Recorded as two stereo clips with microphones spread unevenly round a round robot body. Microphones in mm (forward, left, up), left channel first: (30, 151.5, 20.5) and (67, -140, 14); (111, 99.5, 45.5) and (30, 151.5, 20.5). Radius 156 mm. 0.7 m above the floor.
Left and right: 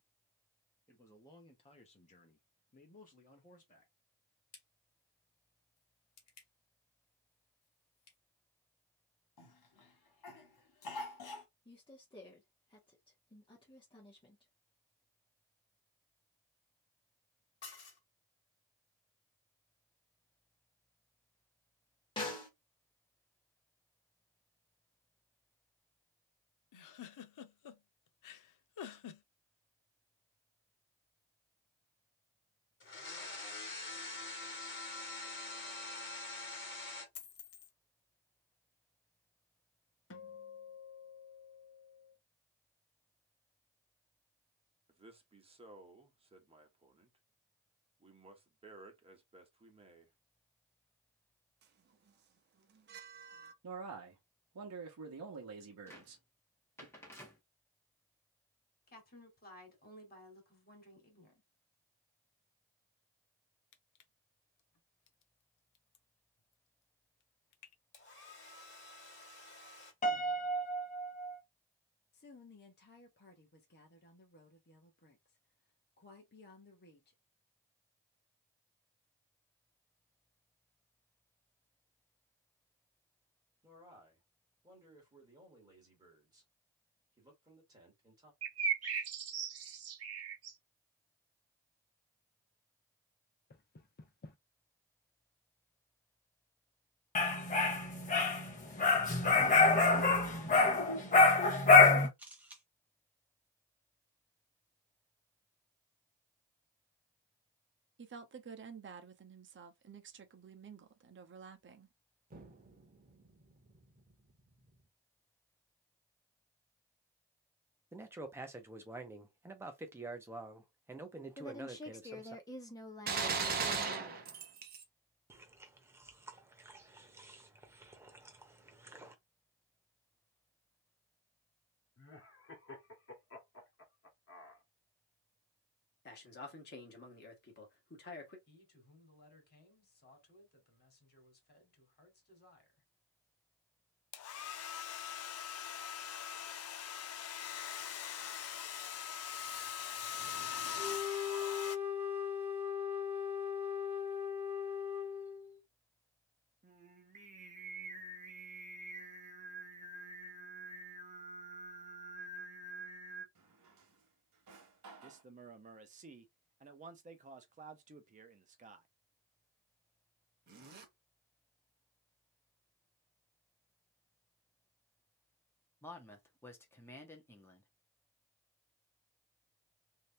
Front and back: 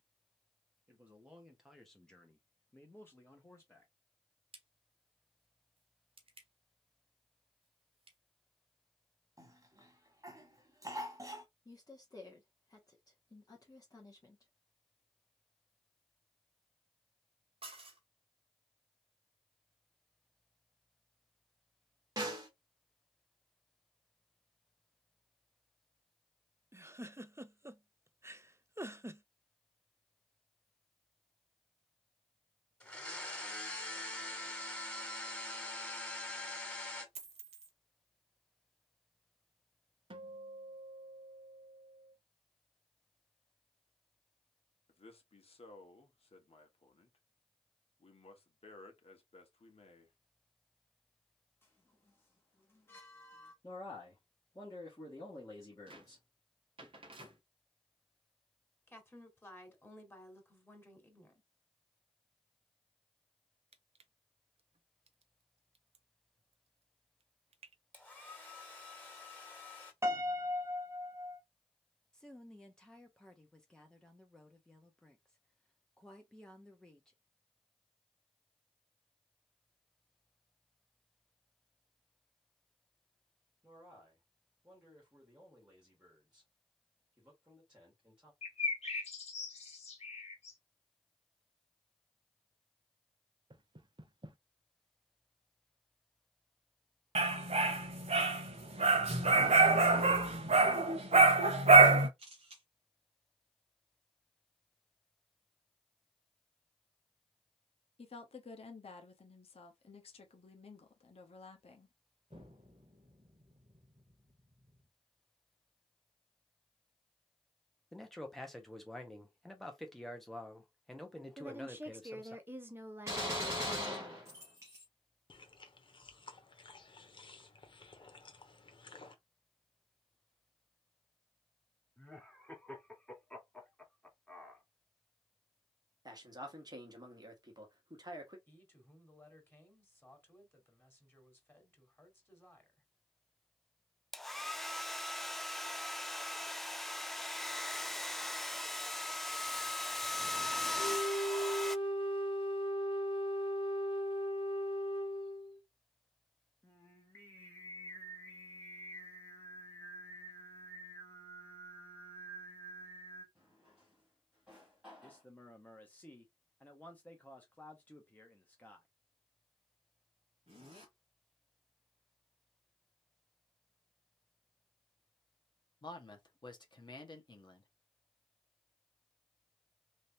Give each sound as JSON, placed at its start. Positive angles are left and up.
{"t": 0.9, "sound": "a man speaking", "azimuth_deg": 180, "distance_m": 0.9}
{"t": 4.5, "sound": "a crack", "azimuth_deg": 140, "distance_m": 1.5}
{"t": 9.4, "sound": "a cough", "azimuth_deg": 105, "distance_m": 1.5}
{"t": 11.7, "sound": "a woman speaking", "azimuth_deg": 25, "distance_m": 1.2}
{"t": 17.6, "sound": "dishes clattering", "azimuth_deg": 155, "distance_m": 1.3}
{"t": 22.2, "sound": "a snare drum", "azimuth_deg": 170, "distance_m": 1.3}
{"t": 26.7, "sound": "a giggle", "azimuth_deg": 75, "distance_m": 0.5}
{"t": 32.8, "sound": "a blender", "azimuth_deg": 45, "distance_m": 2.0}
{"t": 37.1, "sound": "a dropped coin", "azimuth_deg": 140, "distance_m": 0.8}
{"t": 40.1, "sound": "a guitar", "azimuth_deg": 130, "distance_m": 0.7}
{"t": 44.9, "sound": "a man speaking", "azimuth_deg": -10, "distance_m": 1.3}
{"t": 51.6, "sound": "a chime", "azimuth_deg": -110, "distance_m": 0.6}
{"t": 53.6, "sound": "a man speaking", "azimuth_deg": -100, "distance_m": 0.8}
{"t": 55.9, "sound": "a cupboard door", "azimuth_deg": 180, "distance_m": 0.8}
{"t": 58.9, "sound": "a woman speaking", "azimuth_deg": 40, "distance_m": 2.0}
{"t": 63.7, "sound": "crushing", "azimuth_deg": 130, "distance_m": 0.6}
{"t": 67.9, "sound": "a hair dryer", "azimuth_deg": 40, "distance_m": 1.8}
{"t": 70.0, "sound": "a piano", "azimuth_deg": 150, "distance_m": 0.8}
{"t": 72.1, "sound": "a woman speaking", "azimuth_deg": 65, "distance_m": 0.8}
{"t": 83.6, "sound": "a man speaking", "azimuth_deg": -150, "distance_m": 1.4}
{"t": 88.4, "sound": "a bird", "azimuth_deg": -40, "distance_m": 1.0}
{"t": 93.5, "sound": "knocking", "azimuth_deg": 155, "distance_m": 0.6}
{"t": 97.2, "sound": "a dog barking", "azimuth_deg": 160, "distance_m": 0.7}
{"t": 102.2, "sound": "a camera shutter", "azimuth_deg": -165, "distance_m": 0.6}
{"t": 108.0, "sound": "a woman speaking", "azimuth_deg": -40, "distance_m": 0.8}
{"t": 112.3, "sound": "an explosion", "azimuth_deg": -145, "distance_m": 0.6}
{"t": 117.9, "sound": "a man speaking", "azimuth_deg": -150, "distance_m": 0.6}
{"t": 121.4, "sound": "a woman speaking", "azimuth_deg": 170, "distance_m": 0.5}
{"t": 123.1, "sound": "a gunshot", "azimuth_deg": -130, "distance_m": 0.7}
{"t": 125.3, "sound": "chewing", "azimuth_deg": 0, "distance_m": 0.8}
{"t": 132.0, "sound": "laughter", "azimuth_deg": 50, "distance_m": 2.0}
{"t": 136.1, "sound": "a man speaking", "azimuth_deg": 150, "distance_m": 1.2}
{"t": 138.5, "sound": "a man speaking", "azimuth_deg": 40, "distance_m": 2.0}
{"t": 144.1, "sound": "a hair dryer", "azimuth_deg": 55, "distance_m": 0.5}
{"t": 150.8, "sound": "a flute", "azimuth_deg": 0, "distance_m": 1.2}
{"t": 156.6, "sound": "singing", "azimuth_deg": -105, "distance_m": 0.8}
{"t": 163.3, "sound": "a drawer", "azimuth_deg": -120, "distance_m": 0.9}
{"t": 165.0, "sound": "a man speaking", "azimuth_deg": -120, "distance_m": 0.5}
{"t": 170.5, "sound": "a zipper", "azimuth_deg": -145, "distance_m": 0.8}
{"t": 175.8, "sound": "a man speaking", "azimuth_deg": 15, "distance_m": 1.0}